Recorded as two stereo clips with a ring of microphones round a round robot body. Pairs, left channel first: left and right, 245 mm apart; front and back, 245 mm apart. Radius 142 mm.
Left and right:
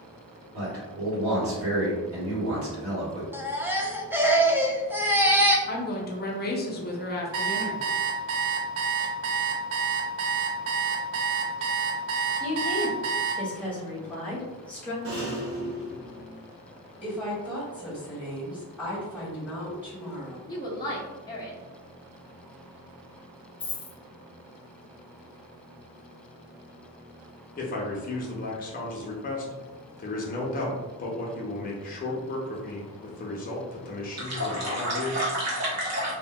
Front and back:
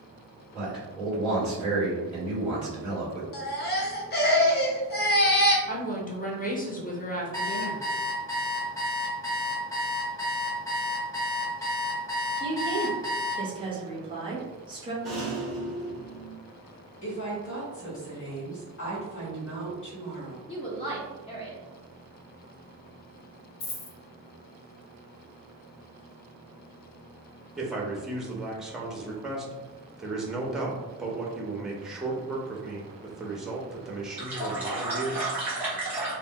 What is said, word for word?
But old wants vary and new wants develop with... I'm going to run races with her after dinner. You can, his cousin replied, struggling. If I thought so, said Ames, I'd find him out tomorrow. You would like, Harriet. If I refuse the Black Scoundrel's request, there is no doubt but what he will make short work of me, with the result that the machine will not be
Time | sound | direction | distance
0.5 | a man speaking | 90° right | 1.8 m
3.3 | a baby crying | 10° right | 0.5 m
5.7 | a woman speaking | 50° left | 0.7 m
7.3 | an alarm clock | 80° right | 0.5 m
12.4 | a woman speaking | 165° left | 0.9 m
15.0 | a rattle | 90° right | 1.0 m
17.0 | a woman speaking | 10° right | 1.6 m
20.5 | a woman speaking | 35° left | 0.7 m
23.6 | a dropped coin | 20° left | 0.5 m
27.6 | a man speaking | 95° left | 0.6 m
34.2 | a running tap | 95° right | 0.9 m